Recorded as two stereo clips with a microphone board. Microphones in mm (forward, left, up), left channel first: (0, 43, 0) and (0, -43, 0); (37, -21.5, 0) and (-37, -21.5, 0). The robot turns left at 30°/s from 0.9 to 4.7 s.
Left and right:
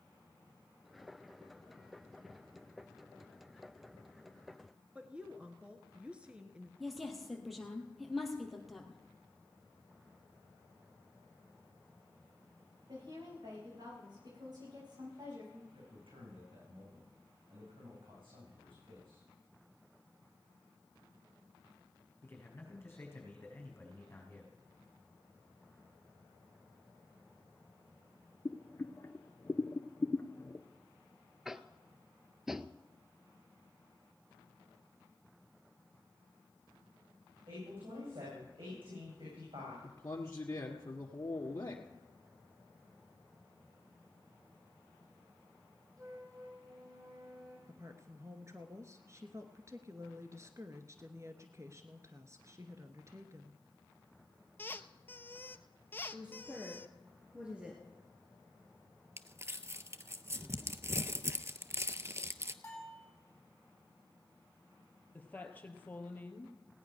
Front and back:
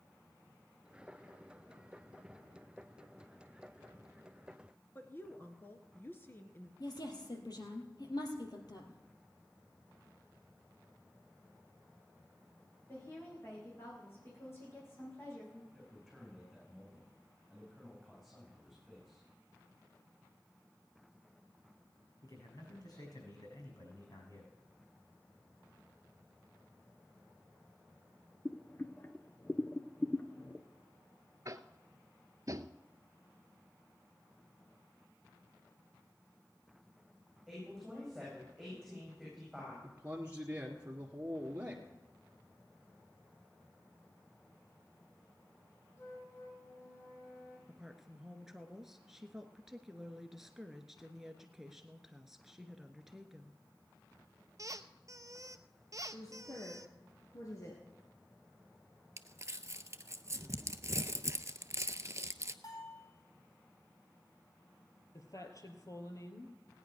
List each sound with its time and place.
5.0 s a woman speaking: 25° right, 1.3 m
6.8 s a woman speaking: straight ahead, 3 m
12.9 s a woman speaking: 55° right, 7 m
15.7 s a man speaking: 90° right, 8.5 m
22.2 s a man speaking: 25° left, 5 m
28.4 s boiling: 45° left, 0.8 m
31.4 s tapping: 175° right, 0.5 m
37.5 s a woman speaking: 85° right, 7.5 m
39.8 s a man speaking: 115° left, 1.7 m
46.0 s a flute: 45° right, 4.5 m
47.7 s a woman speaking: 100° right, 1.3 m
54.6 s a squeak: 150° left, 0.6 m
56.1 s a woman speaking: 20° right, 2 m
59.2 s crumpling: 140° right, 0.5 m
62.6 s a bell: 20° left, 5 m
65.2 s a woman speaking: 25° left, 2 m